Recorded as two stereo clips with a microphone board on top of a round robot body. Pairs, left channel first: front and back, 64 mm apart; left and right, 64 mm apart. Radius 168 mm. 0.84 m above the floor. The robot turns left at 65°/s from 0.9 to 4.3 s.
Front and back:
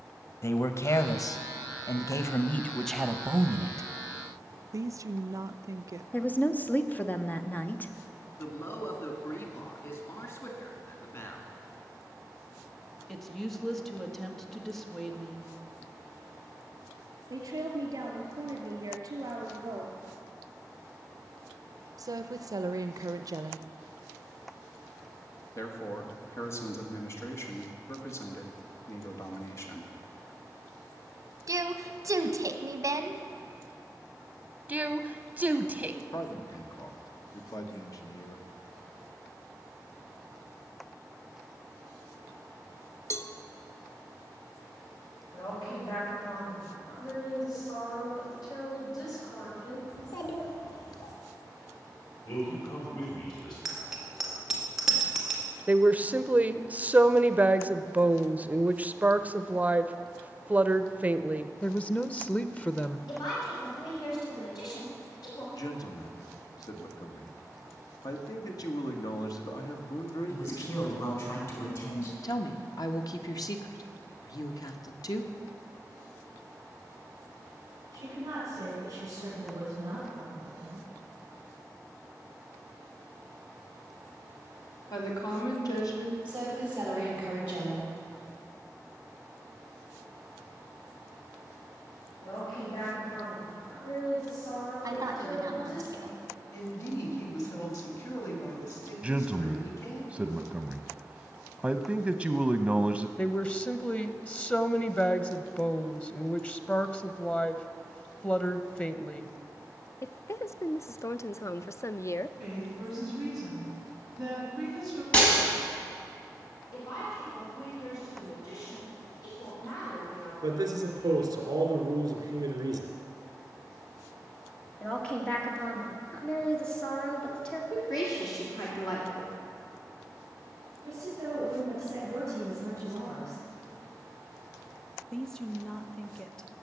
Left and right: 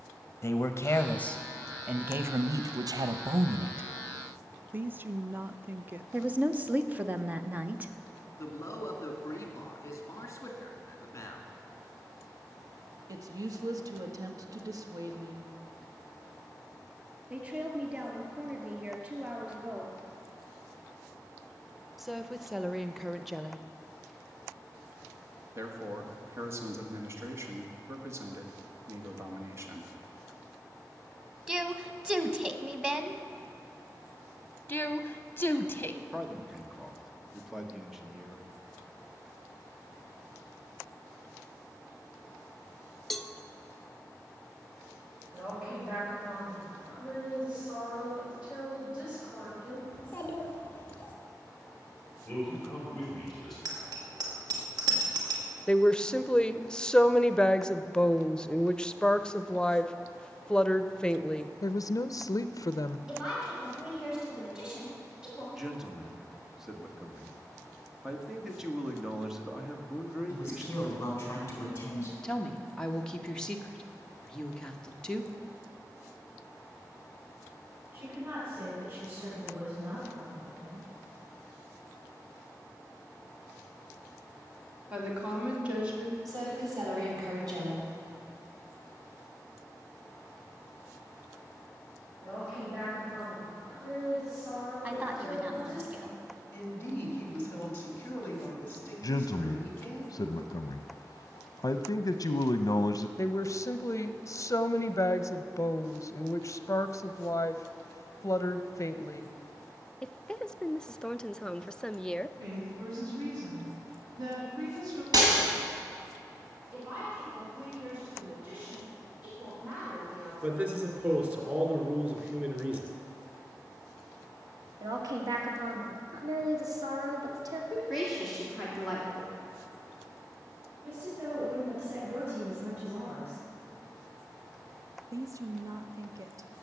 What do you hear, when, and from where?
0.4 s a man speaking: 45° left, 0.8 m; by 3.9 s 150° right, 0.8 m
4.7 s a woman speaking: 150° right, 0.6 m
6.1 s a woman speaking: 45° right, 1.0 m
8.4 s a man speaking: 40° left, 2.5 m
13.1 s a woman speaking: 85° right, 1.8 m
17.3 s a woman speaking: 155° right, 2.5 m
22.0 s a woman speaking: straight behind, 0.7 m
25.6 s a man speaking: 45° right, 1.8 m
31.5 s a woman speaking: 165° right, 1.4 m
34.7 s a woman speaking: 130° left, 1.0 m
36.1 s a man speaking: 5° right, 1.5 m
43.1 s a cowbell: 5° left, 0.9 m
45.3 s a woman speaking: 15° right, 6 m
49.9 s a child speaking: 25° left, 2.0 m
52.2 s a man speaking: 5° left, 5.5 m
53.6 s a bicycle bell: 95° right, 2 m
55.7 s a woman speaking: 150° left, 0.8 m
61.6 s a woman speaking: 70° left, 0.6 m
63.1 s a woman speaking: 10° right, 6 m
65.6 s a man speaking: 10° right, 1.7 m
70.3 s a man speaking: 35° left, 4 m
72.2 s a woman speaking: 10° left, 1.3 m
77.9 s a woman speaking: 140° right, 4.5 m
84.9 s a woman speaking: 20° right, 3 m
86.2 s a woman speaking: 115° right, 5.5 m
92.2 s a woman speaking: 5° right, 6.5 m
94.8 s a woman speaking: 145° right, 2.5 m
96.5 s a woman speaking: 30° left, 3.5 m
99.0 s a man speaking: 100° left, 0.6 m
103.2 s a woman speaking: 65° left, 1.0 m
110.0 s a woman speaking: 15° left, 0.6 m
112.4 s a woman speaking: 100° right, 6 m
115.1 s breaking glass: 75° right, 3.5 m
116.7 s a woman speaking: 25° right, 4.5 m
120.4 s a man speaking: 155° right, 2.5 m
124.8 s a woman speaking: 75° right, 3 m
127.7 s a woman speaking: 5° right, 3 m
130.8 s a woman speaking: 140° right, 4 m
135.1 s a woman speaking: 80° right, 1.3 m